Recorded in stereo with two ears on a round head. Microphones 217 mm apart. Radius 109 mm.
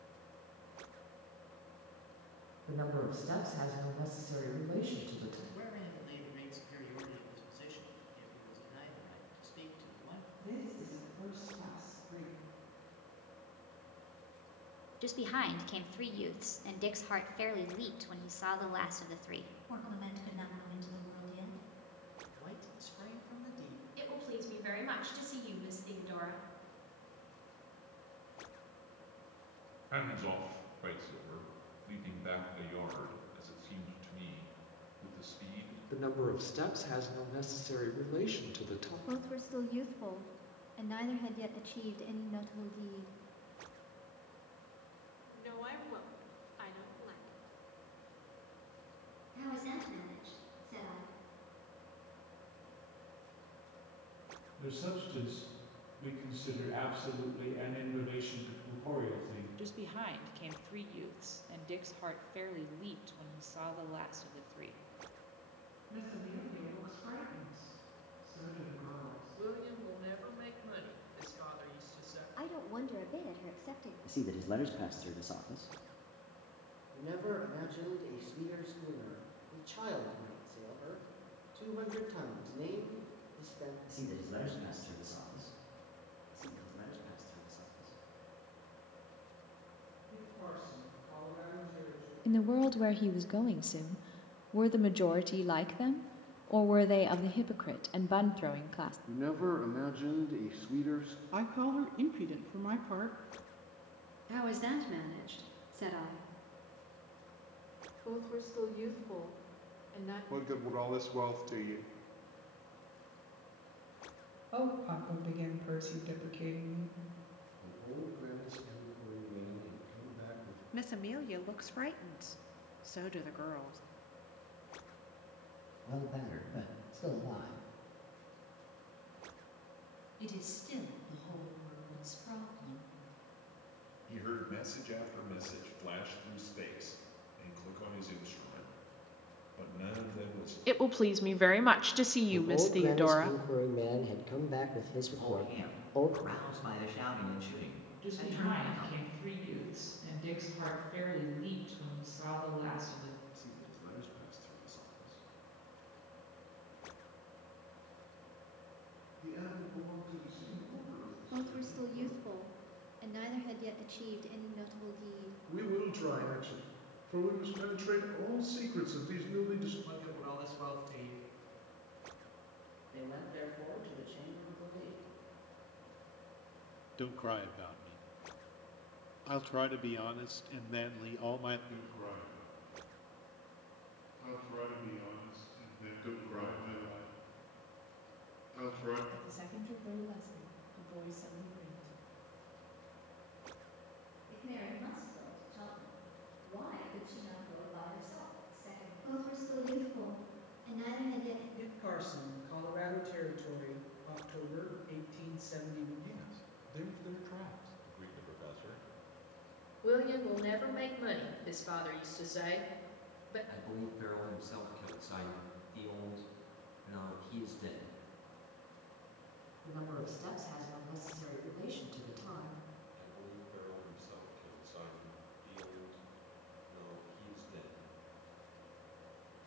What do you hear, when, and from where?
2.7 s a woman speaking: 70° right (ahead or behind), 2.5 m
5.5 s a man speaking: 55° left (ahead or behind), 4.5 m
10.4 s a woman speaking: 25° right (ahead or behind), 4.5 m
15.0 s a woman speaking: 55° left (ahead or behind), 1.1 m
19.7 s a woman speaking: 70° left (ahead or behind), 4.5 m
22.3 s a man speaking: 60° left (ahead or behind), 4 m
24.0 s a woman speaking: 65° right (ahead or behind), 3.5 m
29.9 s a man speaking: 50° right (ahead or behind), 3 m
35.9 s a woman speaking: 50° left (ahead or behind), 1.9 m
39.1 s a woman speaking: 10° left (ahead or behind), 1.2 m
45.3 s a woman speaking: 55° left (ahead or behind), 2 m
49.4 s a woman speaking: 40° right (ahead or behind), 6 m
54.6 s a man speaking: 25° right (ahead or behind), 4.5 m
59.6 s a woman speaking: 25° right (ahead or behind), 1.1 m
65.9 s a woman speaking: 65° right (ahead or behind), 5 m
69.4 s a woman speaking: 65° right (ahead or behind), 2.5 m
72.4 s a woman speaking: 15° left (ahead or behind), 1.0 m
74.0 s a man speaking: 20° left (ahead or behind), 0.8 m
76.9 s a man speaking: 25° right (ahead or behind), 2.5 m
83.9 s a man speaking: 35° right (ahead or behind), 8 m
86.3 s a man speaking: 60° left (ahead or behind), 4.5 m
90.1 s a woman speaking: 45° right (ahead or behind), 9.5 m
92.2 s a woman speaking: 20° left (ahead or behind), 0.6 m
99.1 s a man speaking: 5° right (ahead or behind), 1.0 m
101.3 s a woman speaking: 30° right (ahead or behind), 0.7 m
104.3 s a woman speaking: 50° right (ahead or behind), 1.1 m
108.0 s a woman speaking: 10° left (ahead or behind), 2 m
110.3 s a man speaking: 15° right (ahead or behind), 1.4 m
114.5 s a woman speaking: 25° right (ahead or behind), 3 m
117.6 s a man speaking: 60° right (ahead or behind), 3.5 m
120.7 s a woman speaking: 35° left (ahead or behind), 0.8 m
125.9 s a man speaking: 15° left (ahead or behind), 2.5 m
130.2 s a woman speaking: 50° left (ahead or behind), 3.5 m
134.1 s a man speaking: 35° left (ahead or behind), 3 m
140.7 s a woman speaking: centre (ahead or behind), 0.6 m
142.3 s a man speaking: 15° left (ahead or behind), 1.7 m
145.1 s a man speaking: 70° left (ahead or behind), 4 m
148.0 s a woman speaking: 30° right (ahead or behind), 8.5 m
153.3 s a man speaking: 50° left (ahead or behind), 5 m
159.2 s a man speaking: 40° right (ahead or behind), 7.5 m
161.3 s a woman speaking: 35° right (ahead or behind), 1.5 m
165.5 s a man speaking: 45° right (ahead or behind), 2 m
169.8 s a man speaking: 75° right (ahead or behind), 4.5 m
172.9 s a man speaking: 35° right (ahead or behind), 8 m
177.0 s a man speaking: 20° left (ahead or behind), 0.7 m
181.7 s a man speaking: 25° left (ahead or behind), 4 m
186.0 s a man speaking: centre (ahead or behind), 7 m
189.1 s a woman speaking: 15° right (ahead or behind), 3 m
194.3 s a woman speaking: 10° right (ahead or behind), 7 m
199.0 s a woman speaking: 60° right (ahead or behind), 7.5 m
201.6 s a woman speaking: 40° left (ahead or behind), 2.5 m
206.0 s a man speaking: 20° right (ahead or behind), 1.9 m
209.8 s a woman speaking: 50° left (ahead or behind), 2.0 m
213.5 s a man speaking: 75° left (ahead or behind), 4 m
219.6 s a woman speaking: 75° right (ahead or behind), 6.5 m
223.0 s a man speaking: 30° right (ahead or behind), 3 m